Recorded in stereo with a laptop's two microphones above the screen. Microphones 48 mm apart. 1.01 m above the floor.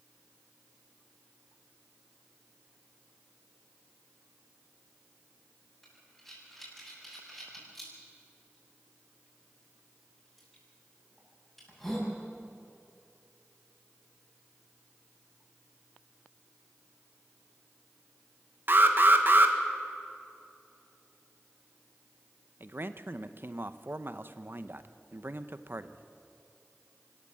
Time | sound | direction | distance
5.8 | breathing | 5° left (ahead or behind) | 8 m
18.7 | an alarm | 45° right (ahead or behind) | 1.5 m
22.6 | a man speaking | 50° right (ahead or behind) | 0.8 m